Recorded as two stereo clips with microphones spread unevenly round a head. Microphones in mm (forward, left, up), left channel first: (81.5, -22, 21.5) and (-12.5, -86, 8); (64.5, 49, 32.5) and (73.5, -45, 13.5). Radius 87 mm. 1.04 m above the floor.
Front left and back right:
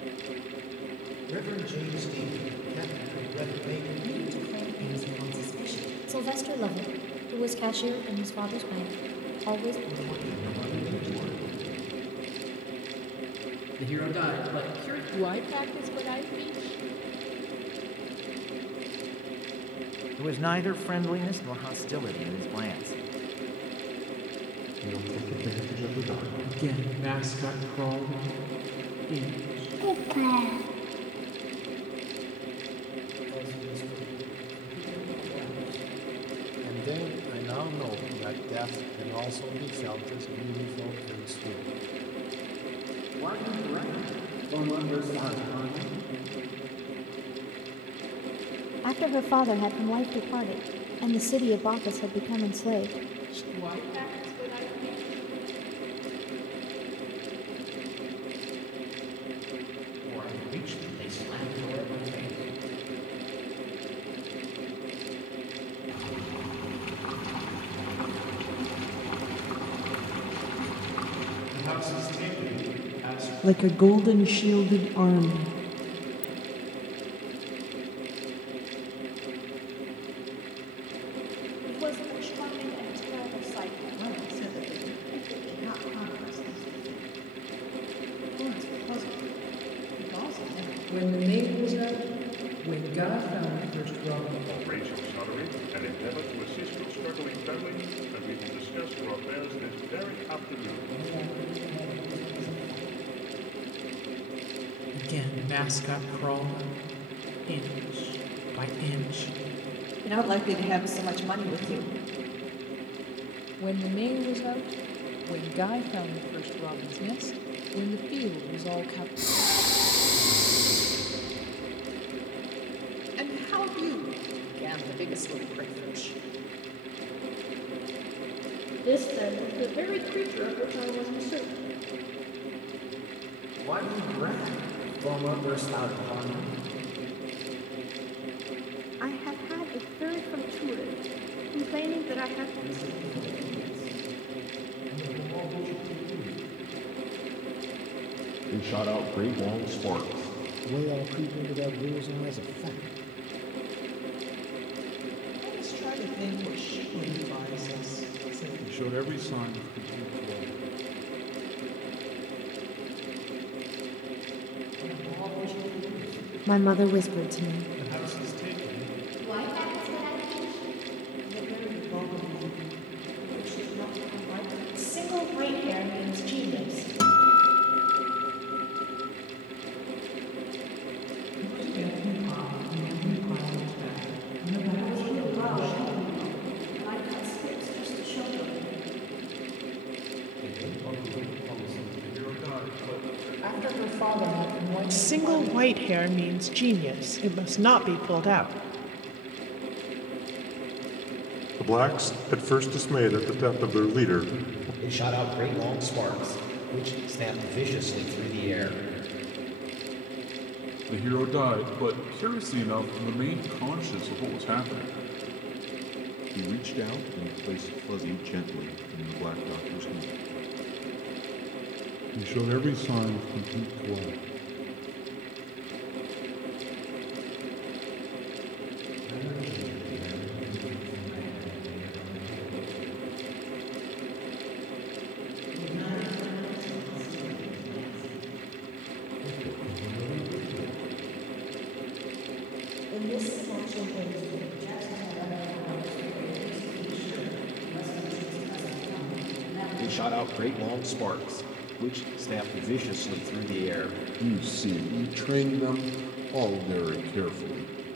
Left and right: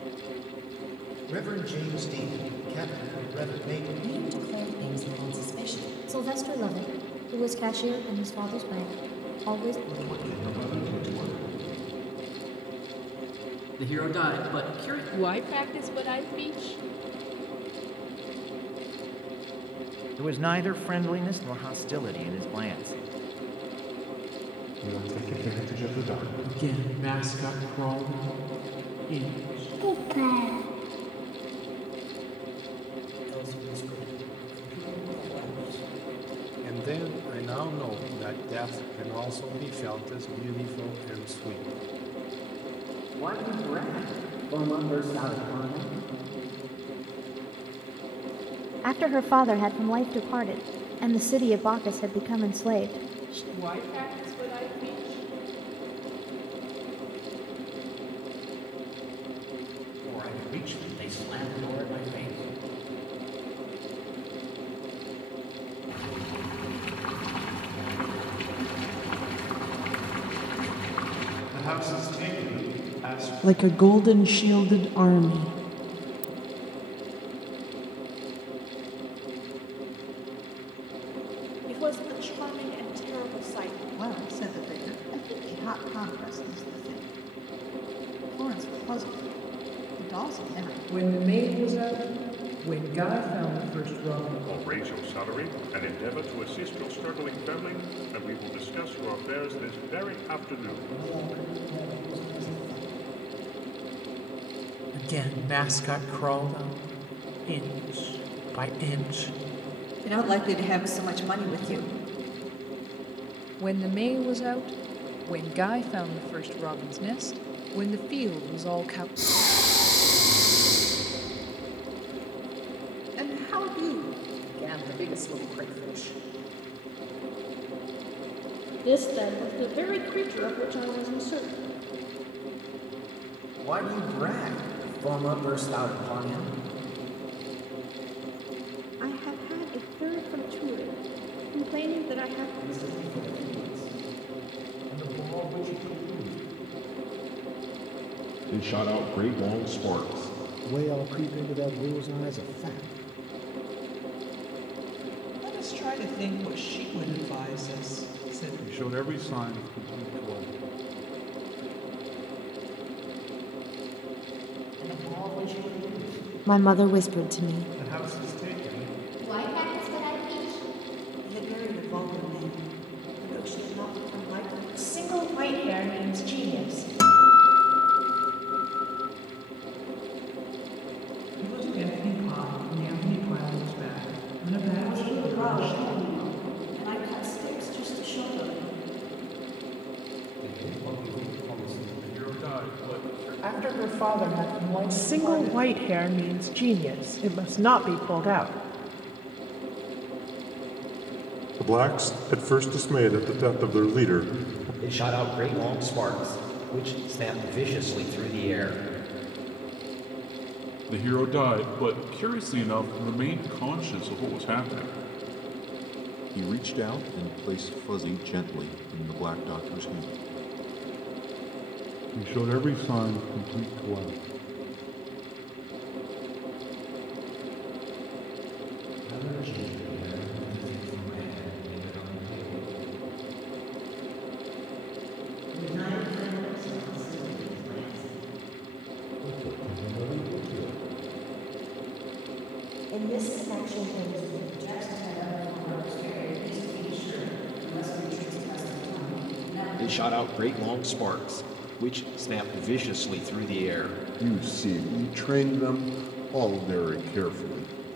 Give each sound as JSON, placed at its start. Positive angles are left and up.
{"t": 1.3, "sound": "a man speaking", "azimuth_deg": 145, "distance_m": 4.5}
{"t": 4.0, "sound": "a woman speaking", "azimuth_deg": 75, "distance_m": 4.5}
{"t": 6.1, "sound": "a woman speaking", "azimuth_deg": -130, "distance_m": 1.5}
{"t": 9.9, "sound": "a man speaking", "azimuth_deg": 115, "distance_m": 8.5}
{"t": 13.8, "sound": "a man speaking", "azimuth_deg": 65, "distance_m": 3.0}
{"t": 15.1, "sound": "a woman speaking", "azimuth_deg": 90, "distance_m": 0.8}
{"t": 20.2, "sound": "a man speaking", "azimuth_deg": -40, "distance_m": 0.8}
{"t": 24.8, "sound": "a man speaking", "azimuth_deg": 140, "distance_m": 2.5}
{"t": 26.4, "sound": "a woman speaking", "azimuth_deg": 130, "distance_m": 1.9}
{"t": 29.8, "sound": "a child speaking", "azimuth_deg": -130, "distance_m": 1.1}
{"t": 33.3, "sound": "a man speaking", "azimuth_deg": 100, "distance_m": 4.0}
{"t": 36.6, "sound": "a man speaking", "azimuth_deg": -160, "distance_m": 1.0}
{"t": 43.2, "sound": "a man speaking", "azimuth_deg": 170, "distance_m": 2.0}
{"t": 48.8, "sound": "a woman speaking", "azimuth_deg": -10, "distance_m": 0.5}
{"t": 53.5, "sound": "a woman speaking", "azimuth_deg": 135, "distance_m": 4.5}
{"t": 60.1, "sound": "a man speaking", "azimuth_deg": 115, "distance_m": 4.5}
{"t": 65.9, "sound": "boiling", "azimuth_deg": 95, "distance_m": 2.5}
{"t": 71.5, "sound": "a man speaking", "azimuth_deg": 165, "distance_m": 7.0}
{"t": 73.4, "sound": "a woman speaking", "azimuth_deg": 70, "distance_m": 0.6}
{"t": 76.2, "sound": "a ringtone", "azimuth_deg": -40, "distance_m": 1.3}
{"t": 81.7, "sound": "a woman speaking", "azimuth_deg": 120, "distance_m": 2.5}
{"t": 84.0, "sound": "a woman speaking", "azimuth_deg": 45, "distance_m": 1.8}
{"t": 90.9, "sound": "a woman speaking", "azimuth_deg": -170, "distance_m": 3.5}
{"t": 94.5, "sound": "a man speaking", "azimuth_deg": 85, "distance_m": 2.0}
{"t": 100.9, "sound": "a man speaking", "azimuth_deg": 80, "distance_m": 6.0}
{"t": 104.9, "sound": "a woman speaking", "azimuth_deg": 30, "distance_m": 1.3}
{"t": 110.0, "sound": "a woman speaking", "azimuth_deg": 130, "distance_m": 2.5}
{"t": 113.6, "sound": "a woman speaking", "azimuth_deg": -5, "distance_m": 0.7}
{"t": 119.2, "sound": "breathing", "azimuth_deg": 95, "distance_m": 8.0}
{"t": 123.2, "sound": "a woman speaking", "azimuth_deg": -155, "distance_m": 1.7}
{"t": 128.8, "sound": "a woman speaking", "azimuth_deg": 80, "distance_m": 2.0}
{"t": 133.6, "sound": "a man speaking", "azimuth_deg": 150, "distance_m": 4.5}
{"t": 139.0, "sound": "a woman speaking", "azimuth_deg": -70, "distance_m": 1.1}
{"t": 142.6, "sound": "a man speaking", "azimuth_deg": 160, "distance_m": 8.5}
{"t": 144.9, "sound": "a man speaking", "azimuth_deg": 70, "distance_m": 3.0}
{"t": 148.5, "sound": "a man speaking", "azimuth_deg": 115, "distance_m": 1.2}
{"t": 150.7, "sound": "a man speaking", "azimuth_deg": 165, "distance_m": 0.8}
{"t": 155.4, "sound": "a woman speaking", "azimuth_deg": 145, "distance_m": 4.0}
{"t": 158.6, "sound": "a man speaking", "azimuth_deg": -175, "distance_m": 1.0}
{"t": 164.8, "sound": "a man speaking", "azimuth_deg": 165, "distance_m": 7.0}
{"t": 166.5, "sound": "a woman speaking", "azimuth_deg": 75, "distance_m": 0.6}
{"t": 167.8, "sound": "a man speaking", "azimuth_deg": -170, "distance_m": 3.0}
{"t": 169.2, "sound": "a woman speaking", "azimuth_deg": 95, "distance_m": 9.0}
{"t": 171.2, "sound": "a woman speaking", "azimuth_deg": 100, "distance_m": 3.0}
{"t": 174.8, "sound": "a woman speaking", "azimuth_deg": 155, "distance_m": 5.0}
{"t": 177.0, "sound": "a guitar", "azimuth_deg": 60, "distance_m": 0.6}
{"t": 181.4, "sound": "a woman speaking", "azimuth_deg": 135, "distance_m": 9.0}
{"t": 184.8, "sound": "a woman speaking", "azimuth_deg": 100, "distance_m": 8.5}
{"t": 190.4, "sound": "a man speaking", "azimuth_deg": 125, "distance_m": 6.0}
{"t": 192.0, "sound": "a man speaking", "azimuth_deg": 135, "distance_m": 4.5}
{"t": 193.4, "sound": "a woman speaking", "azimuth_deg": -175, "distance_m": 3.5}
{"t": 194.9, "sound": "a woman speaking", "azimuth_deg": -155, "distance_m": 0.6}
{"t": 201.6, "sound": "a man speaking", "azimuth_deg": -45, "distance_m": 1.2}
{"t": 204.8, "sound": "a man speaking", "azimuth_deg": 175, "distance_m": 4.0}
{"t": 210.9, "sound": "a man speaking", "azimuth_deg": 150, "distance_m": 1.0}
{"t": 216.3, "sound": "a man speaking", "azimuth_deg": 55, "distance_m": 0.8}
{"t": 222.2, "sound": "a man speaking", "azimuth_deg": 175, "distance_m": 0.5}
{"t": 229.1, "sound": "a man speaking", "azimuth_deg": 95, "distance_m": 9.0}
{"t": 235.5, "sound": "a man speaking", "azimuth_deg": 150, "distance_m": 10.0}
{"t": 239.2, "sound": "a man speaking", "azimuth_deg": 65, "distance_m": 4.0}
{"t": 242.9, "sound": "a woman speaking", "azimuth_deg": 140, "distance_m": 3.5}
{"t": 244.5, "sound": "a woman speaking", "azimuth_deg": 95, "distance_m": 8.0}
{"t": 249.8, "sound": "a man speaking", "azimuth_deg": 110, "distance_m": 1.5}
{"t": 254.2, "sound": "a man speaking", "azimuth_deg": 165, "distance_m": 0.8}